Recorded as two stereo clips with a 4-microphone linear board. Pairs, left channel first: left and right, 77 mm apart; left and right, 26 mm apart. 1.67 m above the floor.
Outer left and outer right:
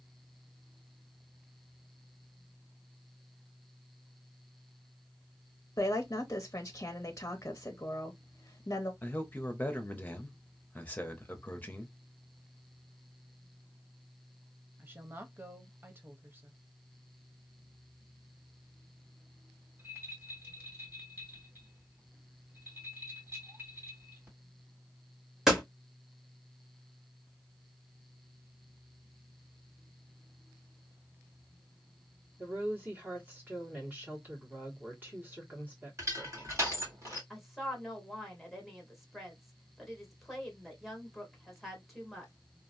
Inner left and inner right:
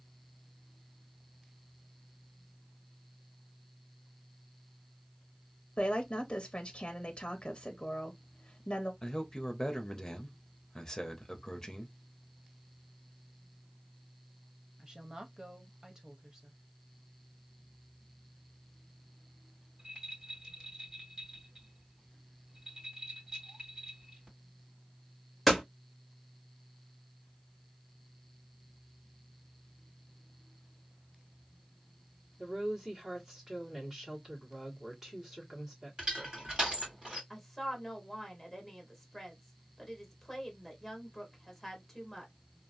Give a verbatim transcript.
"Belike not those French cannon they talk of," said Goro. None the I hope you are better, madame, I said, approaching. I shall not go, I told her so. The rosy hearthstone and sheltered rug were too circumspect for him. I saw no wine at any of the spreads, but it is plain that young Brooke has had too much.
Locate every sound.
5.8 s a woman speaking: 40° left (ahead or behind), 0.7 m
9.0 s a man speaking: 20° left (ahead or behind), 0.8 m
14.8 s a woman speaking: 25° right (ahead or behind), 0.8 m
19.8 s a rattle: 30° right (ahead or behind), 2 m
25.5 s a door slam: 5° right (ahead or behind), 1.6 m
32.4 s a woman speaking: 25° right (ahead or behind), 1.7 m
36.0 s crushing: 40° right (ahead or behind), 2.5 m
37.3 s a woman speaking: centre (ahead or behind), 1.3 m